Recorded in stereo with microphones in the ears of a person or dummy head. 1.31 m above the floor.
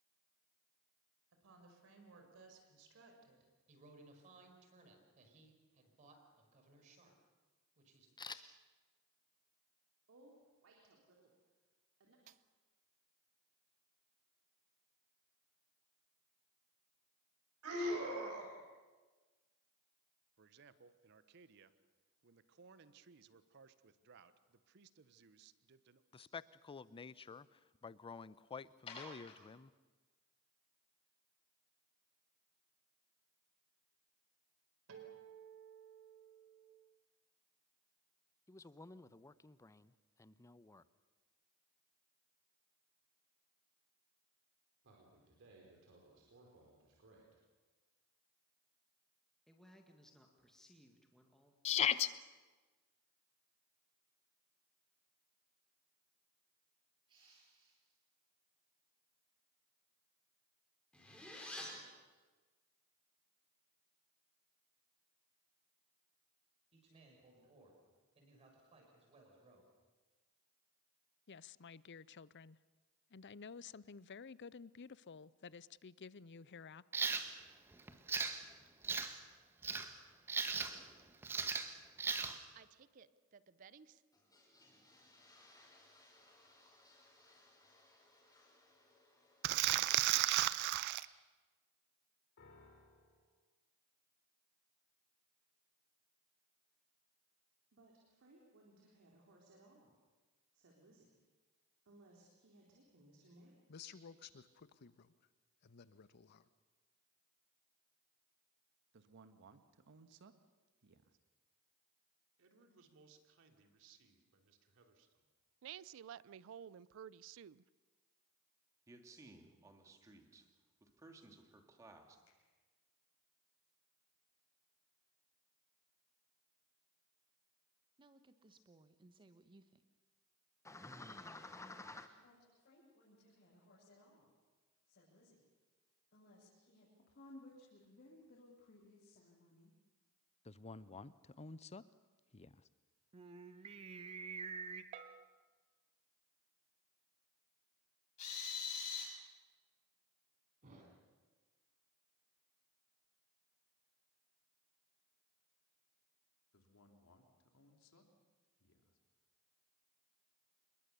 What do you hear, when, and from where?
1.3 s a woman speaking: 85° right, 5.5 m; by 3.5 s 65° right (ahead or behind), 4.5 m
3.7 s a man speaking: 40° right (ahead or behind), 5 m
8.2 s a camera shutter: 20° left (ahead or behind), 0.8 m
10.1 s a woman speaking: 80° right, 3.5 m
12.3 s a pop: 40° right (ahead or behind), 0.8 m
17.6 s a scream: 85° right, 8.5 m
20.4 s a man speaking: 60° right (ahead or behind), 1.3 m
26.1 s a man speaking: 25° left (ahead or behind), 0.6 m
28.9 s dishes clattering: 30° left (ahead or behind), 5 m
34.9 s a guitar: 80° right, 4.5 m
38.5 s a man speaking: 20° left (ahead or behind), 0.7 m
44.8 s a man speaking: 65° right (ahead or behind), 4.5 m
49.5 s a man speaking: 5° left (ahead or behind), 2 m
51.6 s a shout: 35° left (ahead or behind), 0.9 m
57.1 s crushing: 30° right (ahead or behind), 9.5 m
60.9 s a zipper: 5° left (ahead or behind), 5 m
66.7 s a man speaking: 35° right (ahead or behind), 7 m
71.3 s a woman speaking: 55° left (ahead or behind), 0.6 m
76.9 s chewing: 15° right (ahead or behind), 1.7 m
82.5 s a woman speaking: 45° right (ahead or behind), 1.0 m
84.1 s a toilet flushing: 20° left (ahead or behind), 5.5 m
89.4 s crumpling: 60° right (ahead or behind), 0.7 m
92.4 s a piano: 65° left (ahead or behind), 4.5 m
97.7 s a woman speaking: 65° right (ahead or behind), 4 m
103.7 s a man speaking: 55° left (ahead or behind), 1.1 m
108.9 s a man speaking: 65° right (ahead or behind), 1.5 m
112.4 s a man speaking: 70° right (ahead or behind), 3 m
115.6 s a woman speaking: 75° right (ahead or behind), 0.5 m
118.9 s a man speaking: 20° right (ahead or behind), 3 m
122.3 s a finger snap: 85° left, 8 m
128.0 s a woman speaking: 25° right (ahead or behind), 1.2 m
130.7 s a bird: 15° left (ahead or behind), 1.3 m
132.2 s a woman speaking: 60° left (ahead or behind), 7 m
137.0 s a woman speaking: 50° left (ahead or behind), 2.5 m
140.4 s a man speaking: 30° left (ahead or behind), 0.6 m
143.1 s singing: 30° right (ahead or behind), 0.9 m
144.9 s a bell: 35° right (ahead or behind), 1.2 m
148.2 s a drill: 40° left (ahead or behind), 8 m
150.6 s a thud: 45° right (ahead or behind), 5.5 m
156.5 s a man speaking: 80° left, 3.5 m